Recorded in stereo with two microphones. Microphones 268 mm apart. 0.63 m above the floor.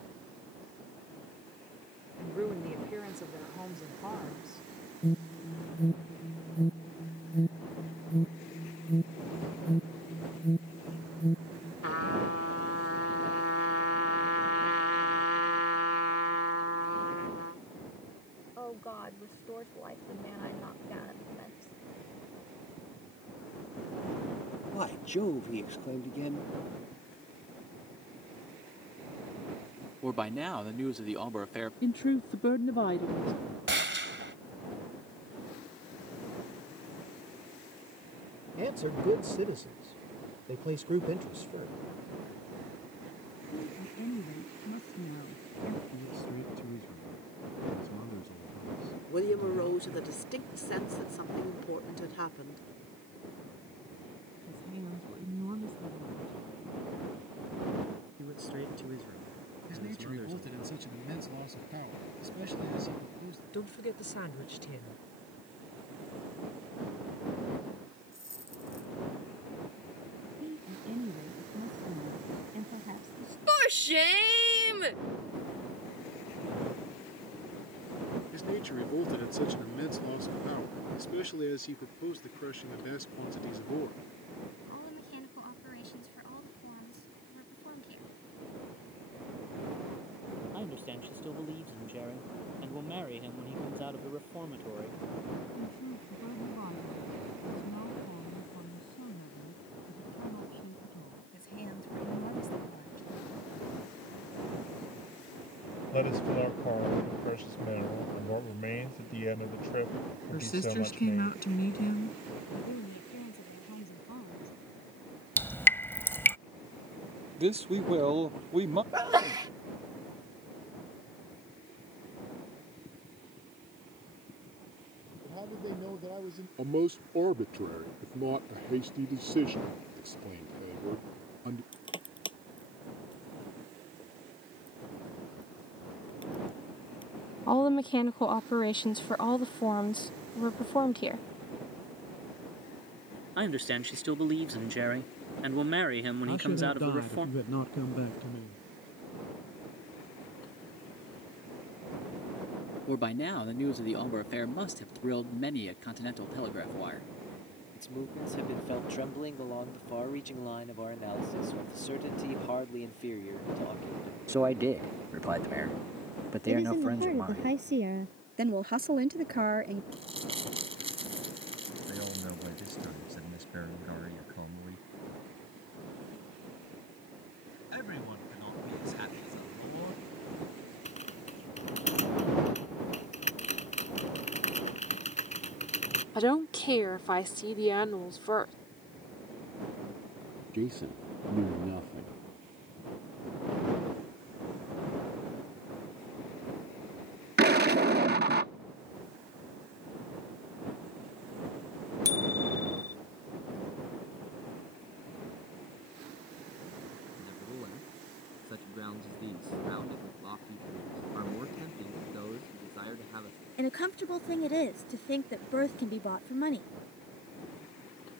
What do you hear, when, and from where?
2.2 s a woman speaking: 5° right (ahead or behind)
5.0 s an alarm: 15° left (ahead or behind)
11.8 s a trumpet: 60° left (ahead or behind)
18.6 s a woman speaking: 10° left (ahead or behind)
24.7 s a man speaking: 25° left (ahead or behind)
30.0 s a man speaking: centre (ahead or behind)
31.8 s a woman speaking: 40° left (ahead or behind)
33.7 s a gunshot: 45° right (ahead or behind)
38.6 s a man speaking: 30° right (ahead or behind)
43.5 s a woman speaking: 40° left (ahead or behind)
45.9 s a man speaking: 75° left (ahead or behind)
49.1 s a woman speaking: 55° left (ahead or behind)
54.5 s a woman speaking: 20° right (ahead or behind)
58.2 s a man speaking: 55° right (ahead or behind)
59.7 s a man speaking: 35° right (ahead or behind)
63.5 s a woman speaking: 60° left (ahead or behind)
68.1 s a dropped coin: 70° left (ahead or behind)
70.4 s a woman speaking: 30° right (ahead or behind)
73.5 s a shout: 45° right (ahead or behind)
78.3 s a man speaking: 55° left (ahead or behind)
84.7 s a woman speaking: 55° left (ahead or behind)
90.5 s a man speaking: 5° right (ahead or behind)
95.6 s a woman speaking: 80° left
101.3 s a woman speaking: 35° left (ahead or behind)
105.9 s a man speaking: 35° left (ahead or behind)
110.3 s a woman speaking: 35° left (ahead or behind)
112.5 s a woman speaking: 85° left
115.4 s dripping: 10° left (ahead or behind)
117.4 s a man speaking: 20° right (ahead or behind)
118.9 s a sneeze: 15° right (ahead or behind)
125.2 s a man speaking: 15° right (ahead or behind)
126.6 s a man speaking: 35° right (ahead or behind)
131.7 s crushing: 20° left (ahead or behind)
137.5 s a woman speaking: 15° left (ahead or behind)
143.4 s a man speaking: 45° right (ahead or behind)
146.3 s a man speaking: 70° left (ahead or behind)
152.9 s a man speaking: 40° left (ahead or behind)
157.8 s a man speaking: 25° left (ahead or behind)
164.3 s a man speaking: 10° right (ahead or behind)
166.5 s a woman speaking: 40° right (ahead or behind)
168.4 s a woman speaking: 35° right (ahead or behind)
169.9 s crumpling: 20° right (ahead or behind)
171.9 s a man speaking: 55° right (ahead or behind)
177.7 s a man speaking: 75° left (ahead or behind)
180.8 s typing on a keyboard: 25° left (ahead or behind)
186.2 s a woman speaking: 15° left (ahead or behind)
190.5 s a man speaking: 35° right (ahead or behind)
197.4 s an explosion: 40° right (ahead or behind)
202.1 s a bicycle bell: 15° right (ahead or behind)
207.2 s a man speaking: 15° right (ahead or behind)
213.6 s a woman speaking: 40° left (ahead or behind)